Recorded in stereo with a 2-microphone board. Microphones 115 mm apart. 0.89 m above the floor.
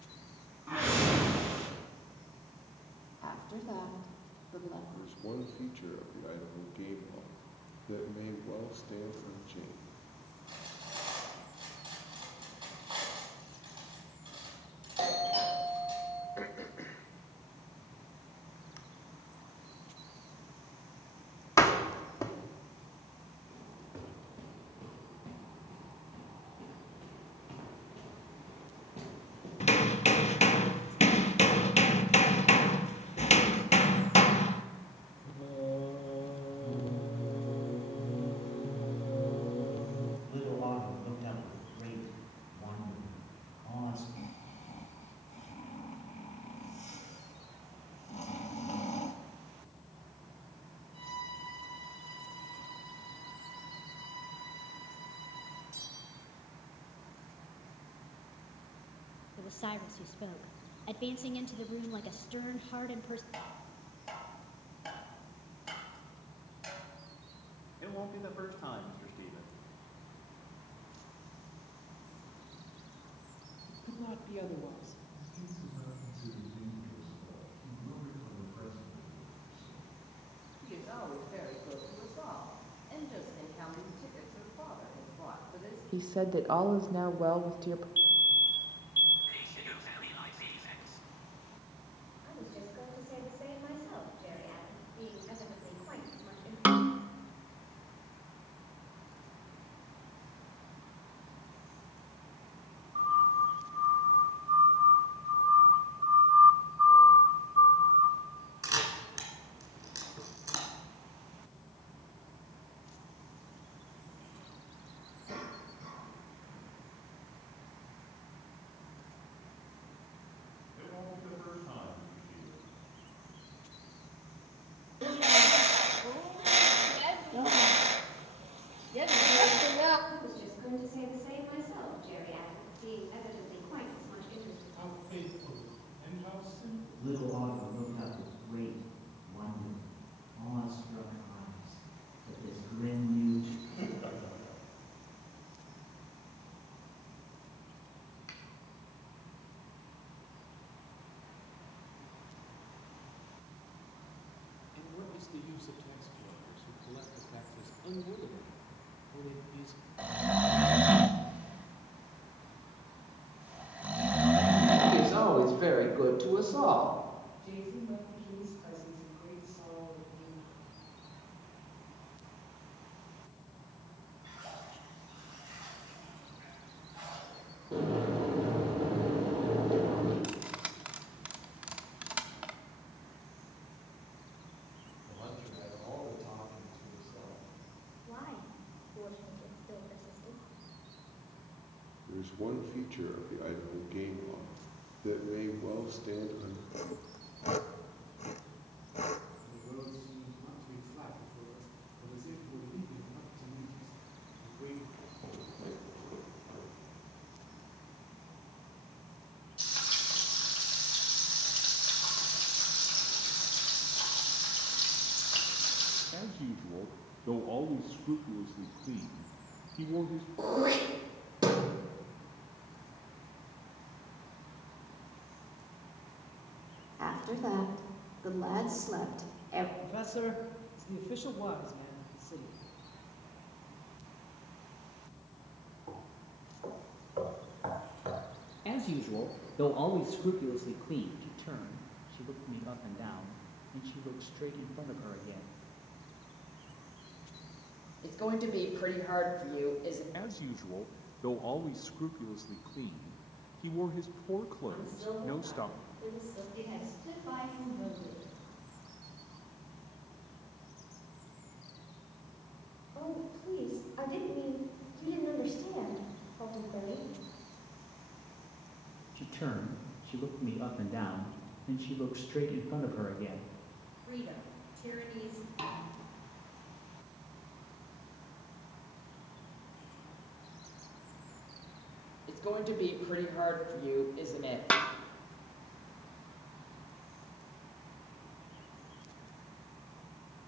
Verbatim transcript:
After that, the blood. There's one feature of the Idaho game law that may well stand unchanged. It was Cyrus who spoke, advancing into the room like a stern, hardened person. It won't be the first time, Mister Stevens. It could not be otherwise. The case is not considered dangerous at all. He will recover present abilities. He is always very good to us all. And just think how many tickets her father has bought for this. He said that all is now well with dear... I was just going to say the same myself, Jerry added, being evidently quite as much interested. To say the same myself, Jerry added, being evidently quite as much interested. How faithful and how simple. Little Otto looked up with great wonder, awe-struck eyes at this grim new... And what is the use of tax collectors who collect the taxes unwillingly when it is... Always very good to us all. Jason left the king's presence in great sorrow and anger. The hunter had all the talking to himself. Why? Woodhaven still persisted. There's one feature of the Idaho game law that may well stand un... The road seemed not to be flat before us, but as if it were leaping up to meet us. The great... As usual, though always scrupulously clean, he wore his... After that, the lads slept. Professor is the official wise man of the city. As usual, though always scrupulously clean, she turned, she looked me up and down, and she looked straight in front of her again. It's going to be pretty hard for you, isn't it? As usual, though always scrupulously clean, he wore his poor clothes, no stop. There was still... It had stood by him nobly. Oh, please, I didn't mean... You didn't understand, faltered Betty. She turned, she looked me up and down, and she looked straight in front of her again. Freedom, tyrannies... It's going to be pretty hard for you, isn't it?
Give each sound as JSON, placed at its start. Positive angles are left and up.
{"t": 0.7, "sound": "a whoosh", "side_deg": -20, "distance_m": 4.5}
{"t": 3.2, "sound": "a woman speaking", "side_deg": 40, "distance_m": 1.8}
{"t": 4.9, "sound": "a man speaking", "side_deg": 60, "distance_m": 1.4}
{"t": 10.5, "sound": "cutlery clinking", "side_deg": -45, "distance_m": 4.5}
{"t": 15.0, "sound": "a doorbell", "side_deg": -70, "distance_m": 3.0}
{"t": 16.4, "sound": "throat clearing", "side_deg": 20, "distance_m": 0.9}
{"t": 21.6, "sound": "a door slam", "side_deg": 25, "distance_m": 1.2}
{"t": 23.5, "sound": "footsteps", "side_deg": -25, "distance_m": 7.5}
{"t": 29.6, "sound": "hammering", "side_deg": 70, "distance_m": 0.6}
{"t": 35.2, "sound": "singing", "side_deg": 55, "distance_m": 0.7}
{"t": 40.3, "sound": "a man speaking", "side_deg": 85, "distance_m": 4.0}
{"t": 44.2, "sound": "snoring", "side_deg": 75, "distance_m": 0.9}
{"t": 50.9, "sound": "a violin", "side_deg": 55, "distance_m": 2.5}
{"t": 55.7, "sound": "a bell", "side_deg": -25, "distance_m": 2.0}
{"t": 59.4, "sound": "a woman speaking", "side_deg": 50, "distance_m": 0.8}
{"t": 63.3, "sound": "tapping", "side_deg": 0, "distance_m": 4.5}
{"t": 67.8, "sound": "a man speaking", "side_deg": 30, "distance_m": 1.9}
{"t": 73.7, "sound": "a woman speaking", "side_deg": 75, "distance_m": 1.2}
{"t": 75.1, "sound": "a man speaking", "side_deg": -30, "distance_m": 5.0}
{"t": 80.6, "sound": "a woman speaking", "side_deg": 5, "distance_m": 2.5}
{"t": 85.9, "sound": "a woman speaking", "side_deg": -40, "distance_m": 0.8}
{"t": 88.0, "sound": "a fire alarm", "side_deg": -15, "distance_m": 1.8}
{"t": 89.3, "sound": "whispering", "side_deg": 25, "distance_m": 1.1}
{"t": 92.2, "sound": "a woman speaking", "side_deg": -15, "distance_m": 4.5}
{"t": 96.7, "sound": "a snare drum", "side_deg": -15, "distance_m": 0.7}
{"t": 103.0, "sound": "a siren", "side_deg": -75, "distance_m": 5.0}
{"t": 108.6, "sound": "a camera shutter", "side_deg": -30, "distance_m": 2.5}
{"t": 115.3, "sound": "a cough", "side_deg": -85, "distance_m": 7.5}
{"t": 120.8, "sound": "a man speaking", "side_deg": -30, "distance_m": 5.0}
{"t": 125.0, "sound": "a bird", "side_deg": -65, "distance_m": 0.8}
{"t": 130.1, "sound": "a woman speaking", "side_deg": -45, "distance_m": 8.5}
{"t": 134.8, "sound": "a man speaking", "side_deg": -60, "distance_m": 5.5}
{"t": 137.0, "sound": "a man speaking", "side_deg": -45, "distance_m": 8.0}
{"t": 143.4, "sound": "laughter", "side_deg": 55, "distance_m": 4.0}
{"t": 148.3, "sound": "a finger snap", "side_deg": 25, "distance_m": 2.5}
{"t": 154.8, "sound": "a man speaking", "side_deg": 60, "distance_m": 1.8}
{"t": 160.0, "sound": "snoring", "side_deg": -15, "distance_m": 0.7}
{"t": 164.8, "sound": "a woman speaking", "side_deg": -45, "distance_m": 2.5}
{"t": 167.4, "sound": "a woman speaking", "side_deg": -60, "distance_m": 5.5}
{"t": 174.2, "sound": "a splash", "side_deg": -35, "distance_m": 6.0}
{"t": 177.7, "sound": "boiling", "side_deg": -40, "distance_m": 6.5}
{"t": 180.2, "sound": "cutlery clinking", "side_deg": -10, "distance_m": 0.8}
{"t": 185.1, "sound": "a man speaking", "side_deg": -40, "distance_m": 5.0}
{"t": 188.1, "sound": "a woman speaking", "side_deg": 20, "distance_m": 3.0}
{"t": 192.1, "sound": "a man speaking", "side_deg": -75, "distance_m": 1.7}
{"t": 196.7, "sound": "sawing", "side_deg": 75, "distance_m": 0.6}
{"t": 199.4, "sound": "a man speaking", "side_deg": -35, "distance_m": 3.0}
{"t": 204.9, "sound": "footsteps", "side_deg": -75, "distance_m": 4.5}
{"t": 209.6, "sound": "frying", "side_deg": 50, "distance_m": 4.0}
{"t": 216.1, "sound": "a man speaking", "side_deg": -50, "distance_m": 0.8}
{"t": 220.4, "sound": "throat clearing", "side_deg": -35, "distance_m": 2.0}
{"t": 227.0, "sound": "a woman speaking", "side_deg": -25, "distance_m": 2.0}
{"t": 229.8, "sound": "a man speaking", "side_deg": 60, "distance_m": 1.7}
{"t": 235.9, "sound": "knocking", "side_deg": -75, "distance_m": 1.7}
{"t": 238.7, "sound": "a man speaking", "side_deg": 55, "distance_m": 1.0}
{"t": 241.2, "sound": "a man speaking", "side_deg": -35, "distance_m": 1.1}
{"t": 248.0, "sound": "a woman speaking", "side_deg": 40, "distance_m": 1.8}
{"t": 250.1, "sound": "a man speaking", "side_deg": 35, "distance_m": 0.6}
{"t": 254.7, "sound": "a woman speaking", "side_deg": -50, "distance_m": 4.0}
{"t": 256.5, "sound": "a woman speaking", "side_deg": -40, "distance_m": 9.5}
{"t": 262.9, "sound": "a woman speaking", "side_deg": 40, "distance_m": 4.0}
{"t": 269.1, "sound": "a man speaking", "side_deg": 25, "distance_m": 1.4}
{"t": 274.1, "sound": "a woman speaking", "side_deg": -55, "distance_m": 3.5}
{"t": 275.6, "sound": "a snare drum", "side_deg": -65, "distance_m": 2.5}
{"t": 282.3, "sound": "a woman speaking", "side_deg": 55, "distance_m": 1.8}
{"t": 284.7, "sound": "a snare drum", "side_deg": 10, "distance_m": 0.8}